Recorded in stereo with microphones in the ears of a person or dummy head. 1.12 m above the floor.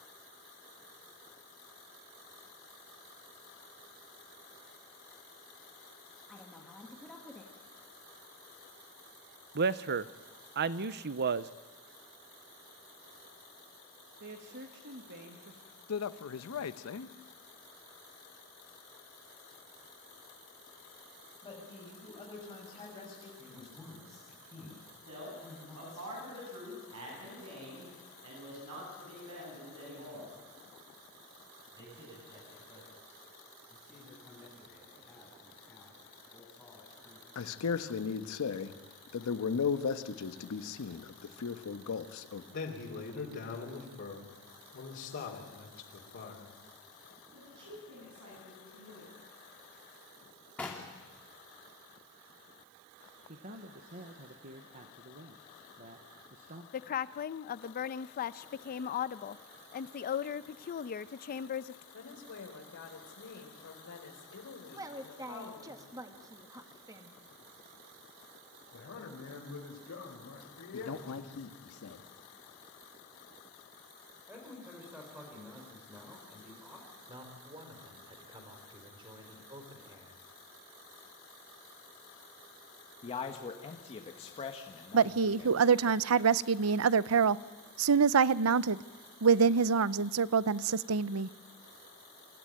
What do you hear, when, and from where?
6.3 s a woman speaking: centre (ahead or behind), 2 m
9.6 s a man speaking: 50° right (ahead or behind), 0.6 m
14.2 s a woman speaking: 55° right (ahead or behind), 1.6 m
15.9 s a man speaking: 80° left, 1.0 m
21.4 s a woman speaking: 20° left (ahead or behind), 8 m
23.4 s a woman speaking: centre (ahead or behind), 7.5 m
25.1 s a man speaking: 90° right, 9.5 m
31.7 s a man speaking: 15° right (ahead or behind), 9.5 m
33.7 s a man speaking: centre (ahead or behind), 9.5 m
37.4 s a man speaking: 85° left, 1.2 m
42.5 s a man speaking: 60° left (ahead or behind), 3.5 m
47.3 s a woman speaking: 80° right, 10 m
50.6 s knocking: 5° left (ahead or behind), 2.5 m
53.3 s a man speaking: 40° right (ahead or behind), 1.2 m
56.7 s a woman speaking: 40° left (ahead or behind), 0.6 m
61.9 s a woman speaking: 85° left, 3.5 m
64.7 s a woman speaking: 20° right (ahead or behind), 1.6 m
68.7 s a man speaking: 85° left, 4 m
70.7 s a man speaking: 80° left, 2 m
74.3 s a man speaking: 5° right (ahead or behind), 5 m
77.1 s a man speaking: 25° right (ahead or behind), 4 m
83.0 s a man speaking: 30° left (ahead or behind), 1.5 m
84.9 s a woman speaking: 70° right (ahead or behind), 0.5 m